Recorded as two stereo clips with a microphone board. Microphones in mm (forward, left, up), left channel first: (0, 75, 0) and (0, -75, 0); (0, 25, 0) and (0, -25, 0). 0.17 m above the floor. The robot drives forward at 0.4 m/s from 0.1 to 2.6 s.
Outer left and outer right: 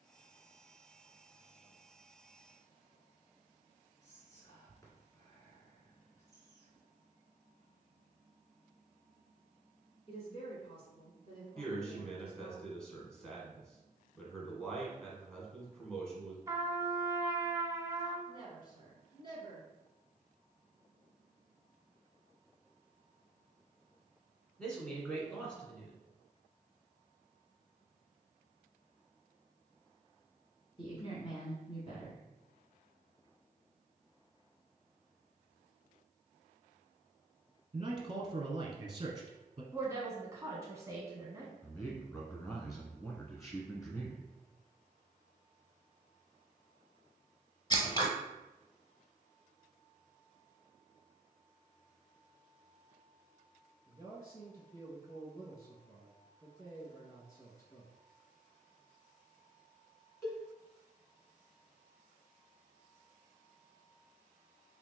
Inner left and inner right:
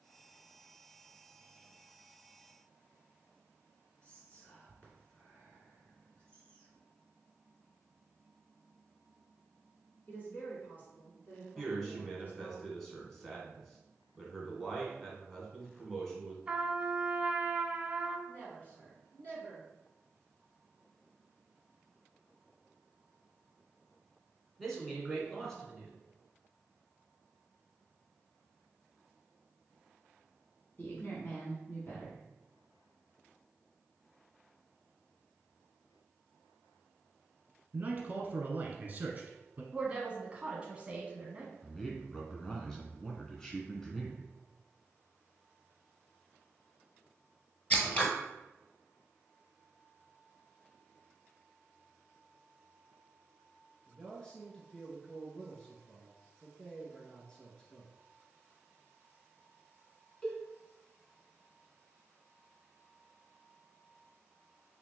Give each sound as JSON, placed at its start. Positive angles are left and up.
{"t": 4.0, "sound": "whispering", "side_deg": 25, "distance_m": 2.0}
{"t": 10.1, "sound": "a woman speaking", "side_deg": 40, "distance_m": 1.4}
{"t": 11.6, "sound": "a man speaking", "side_deg": 5, "distance_m": 1.4}
{"t": 16.5, "sound": "a trumpet", "side_deg": -20, "distance_m": 0.6}
{"t": 18.3, "sound": "a woman speaking", "side_deg": 30, "distance_m": 1.6}
{"t": 24.6, "sound": "a man speaking", "side_deg": 5, "distance_m": 1.4}
{"t": 30.8, "sound": "a woman speaking", "side_deg": 35, "distance_m": 1.3}
{"t": 37.7, "sound": "a man speaking", "side_deg": -30, "distance_m": 1.1}
{"t": 39.7, "sound": "a woman speaking", "side_deg": -20, "distance_m": 1.4}
{"t": 41.6, "sound": "a man speaking", "side_deg": 20, "distance_m": 1.8}
{"t": 47.7, "sound": "scissors", "side_deg": 30, "distance_m": 0.8}
{"t": 53.9, "sound": "a man speaking", "side_deg": 25, "distance_m": 1.9}
{"t": 60.2, "sound": "a cowbell", "side_deg": 20, "distance_m": 2.0}